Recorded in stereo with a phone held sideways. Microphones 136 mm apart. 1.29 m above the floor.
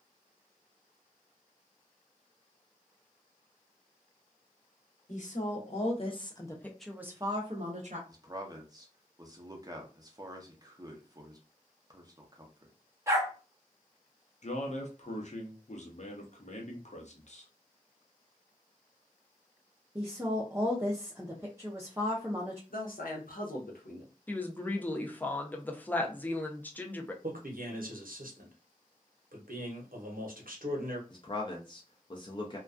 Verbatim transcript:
He saw all this, and the picture was far from unattractive. His province was to look out as far as he could for his personal comfort. John F. Pershing was a man of commanding presence. He saw all this, and the picture was far from unattractive. Thus I am puzzled between them. He was greedily fond of the flat Zealand gingerbread. Hooke began as his assistant, but being of a most extraordinary... His province was to look at...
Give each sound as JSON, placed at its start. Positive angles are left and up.
{"t": 5.1, "sound": "a woman speaking", "side_deg": 60, "distance_m": 1.2}
{"t": 8.1, "sound": "a man speaking", "side_deg": -25, "distance_m": 0.6}
{"t": 13.1, "sound": "a dog barking", "side_deg": -20, "distance_m": 0.7}
{"t": 14.4, "sound": "a man speaking", "side_deg": 55, "distance_m": 0.7}
{"t": 19.9, "sound": "a woman speaking", "side_deg": -20, "distance_m": 0.5}
{"t": 22.7, "sound": "a man speaking", "side_deg": 85, "distance_m": 0.8}
{"t": 24.3, "sound": "a woman speaking", "side_deg": 10, "distance_m": 0.5}
{"t": 27.2, "sound": "a man speaking", "side_deg": -80, "distance_m": 0.9}
{"t": 31.1, "sound": "a man speaking", "side_deg": 35, "distance_m": 0.5}